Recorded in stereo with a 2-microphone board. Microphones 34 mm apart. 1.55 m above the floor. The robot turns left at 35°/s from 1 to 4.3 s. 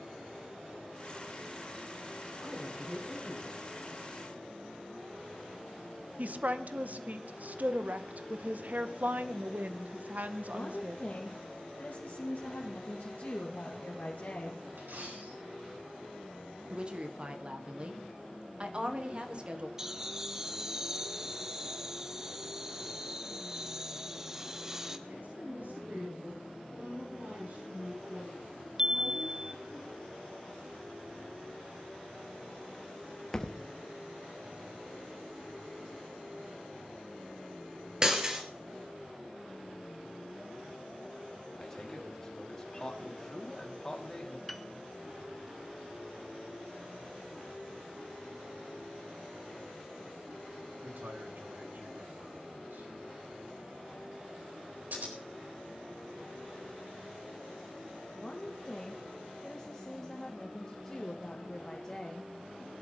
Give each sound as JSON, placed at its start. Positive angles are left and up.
{"t": 2.4, "sound": "a man speaking", "azimuth_deg": -95, "distance_m": 7.0}
{"t": 6.2, "sound": "a woman speaking", "side_deg": -55, "distance_m": 0.8}
{"t": 10.5, "sound": "a woman speaking", "side_deg": 60, "distance_m": 2.5}
{"t": 14.8, "sound": "a dropped coin", "side_deg": -80, "distance_m": 5.0}
{"t": 16.7, "sound": "a woman speaking", "side_deg": -30, "distance_m": 1.1}
{"t": 19.8, "sound": "laughter", "side_deg": -15, "distance_m": 1.2}
{"t": 25.1, "sound": "a woman speaking", "side_deg": -70, "distance_m": 8.0}
{"t": 28.8, "sound": "a chime", "side_deg": -15, "distance_m": 0.6}
{"t": 33.3, "sound": "a thud", "side_deg": 20, "distance_m": 1.0}
{"t": 38.0, "sound": "breaking glass", "side_deg": -20, "distance_m": 2.5}
{"t": 41.5, "sound": "a man speaking", "side_deg": 20, "distance_m": 2.5}
{"t": 44.5, "sound": "a piano", "side_deg": 5, "distance_m": 0.5}
{"t": 50.8, "sound": "a man speaking", "side_deg": -80, "distance_m": 2.5}
{"t": 54.9, "sound": "scissors", "side_deg": -60, "distance_m": 4.5}
{"t": 58.1, "sound": "a woman speaking", "side_deg": 20, "distance_m": 1.1}